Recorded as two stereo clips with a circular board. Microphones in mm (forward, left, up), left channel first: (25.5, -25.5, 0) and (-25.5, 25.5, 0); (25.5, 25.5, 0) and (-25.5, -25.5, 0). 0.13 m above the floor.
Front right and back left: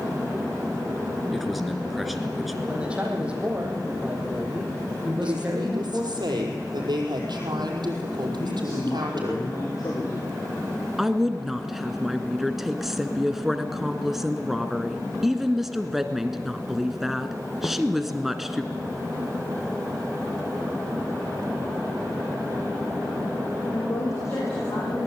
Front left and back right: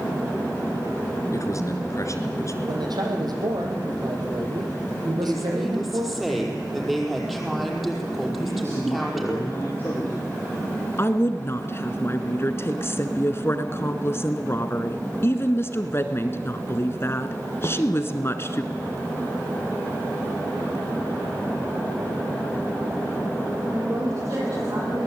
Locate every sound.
1.3 s a man speaking: 45° left, 2.5 m
2.7 s a man speaking: 150° right, 5.5 m
5.2 s a woman speaking: 135° left, 5 m
8.4 s a man speaking: 20° right, 5 m
11.0 s a woman speaking: 50° left, 1.5 m
17.6 s a snare drum: straight ahead, 5 m
23.7 s a woman speaking: 90° right, 6 m